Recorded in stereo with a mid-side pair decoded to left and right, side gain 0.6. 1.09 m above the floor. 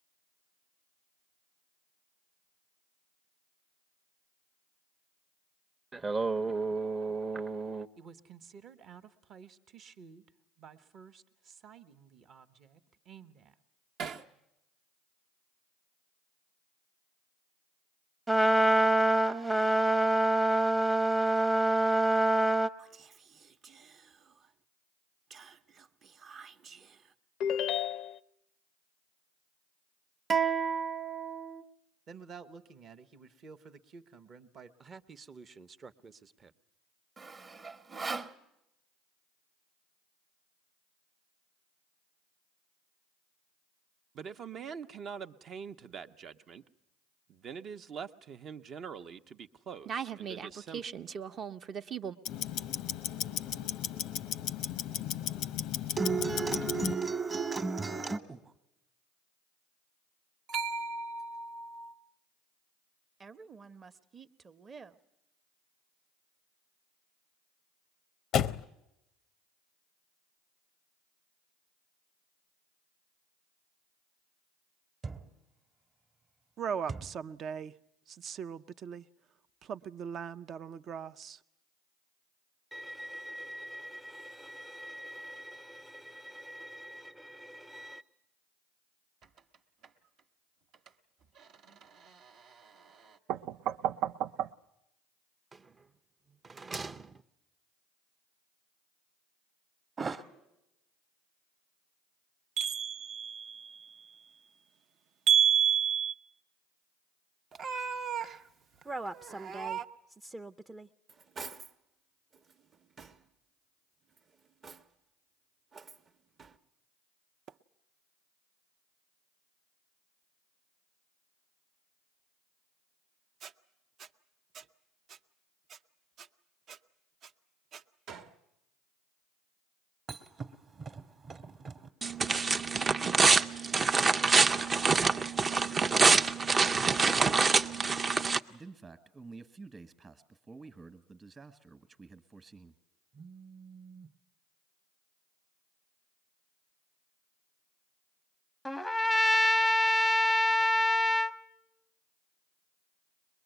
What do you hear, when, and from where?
5.9 s singing: 25° right, 0.8 m
8.0 s a woman speaking: 50° right, 1.2 m
14.0 s hammering: 55° right, 0.9 m
18.3 s a trumpet: 10° right, 0.8 m
22.8 s whispering: 45° right, 0.9 m
27.4 s a ringtone: 60° left, 0.5 m
30.3 s a guitar: 35° right, 0.9 m
32.1 s a man speaking: 50° right, 1.2 m
34.8 s a man speaking: 30° right, 0.8 m
37.2 s sawing: 30° right, 1.0 m
44.1 s a man speaking: 50° right, 0.8 m
49.9 s a woman speaking: 45° right, 0.8 m
52.2 s ticking: 70° left, 0.6 m
56.0 s a guitar: 25° right, 1.1 m
58.3 s breathing: 30° right, 1.3 m
60.5 s a bell: 60° right, 1.2 m
63.2 s a woman speaking: 30° right, 0.9 m
68.3 s a door slam: 60° left, 0.6 m
75.0 s a thud: 30° right, 1.2 m
76.6 s a woman speaking: 50° right, 0.5 m
82.7 s a violin: 5° right, 0.6 m
89.2 s a squeak: 65° right, 1.2 m
93.3 s knocking: 70° right, 0.5 m
95.5 s a rattle: 25° right, 0.6 m
100.0 s a thud: 35° right, 1.3 m
102.6 s a chime: 55° right, 0.6 m
107.5 s a cat meowing: 45° right, 0.7 m
108.8 s a woman speaking: 15° right, 0.6 m
111.1 s cutlery clinking: 35° right, 0.9 m
117.5 s a splash: 50° right, 0.5 m
123.4 s a squeak: 50° right, 0.6 m
128.1 s a gunshot: 65° right, 1.1 m
130.1 s a thud: 35° right, 1.3 m
132.0 s tearing paper: 25° right, 0.6 m
138.5 s a man speaking: 25° right, 1.4 m
143.1 s a phone buzzing: 30° right, 0.8 m
148.7 s a trumpet: 5° left, 0.7 m